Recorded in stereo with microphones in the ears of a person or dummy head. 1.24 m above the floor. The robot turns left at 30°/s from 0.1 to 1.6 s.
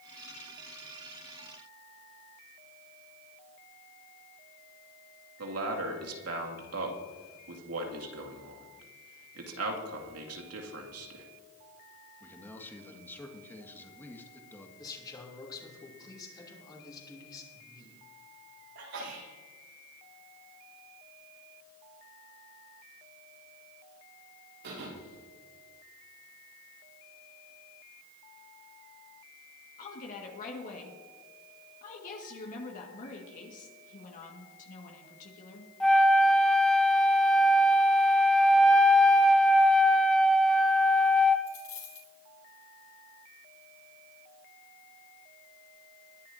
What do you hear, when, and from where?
5.4 s a man speaking: 85° right, 2 m
12.2 s a man speaking: 10° left (ahead or behind), 1.8 m
14.8 s a man speaking: 25° left (ahead or behind), 3 m
18.8 s a sneeze: 65° right (ahead or behind), 3.5 m
24.6 s a thud: 65° right (ahead or behind), 6 m
29.8 s a woman speaking: 50° left (ahead or behind), 1.8 m
35.8 s a flute: centre (ahead or behind), 0.8 m
41.5 s a dropped coin: 50° left (ahead or behind), 3.5 m